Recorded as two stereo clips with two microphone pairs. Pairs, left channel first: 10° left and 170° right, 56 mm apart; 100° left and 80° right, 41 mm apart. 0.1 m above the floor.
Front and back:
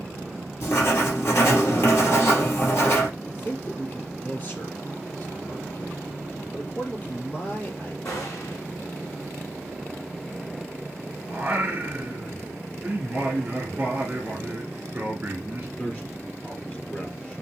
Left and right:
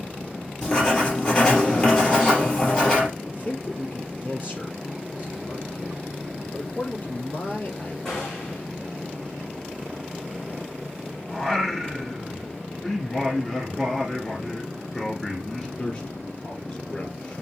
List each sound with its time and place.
0.6 s writing: 30° left, 3 m
3.2 s a man speaking: 55° left, 3 m
8.1 s a gunshot: 25° left, 3.5 m
11.3 s singing: 175° left, 1.8 m
15.8 s a man speaking: 40° left, 1.3 m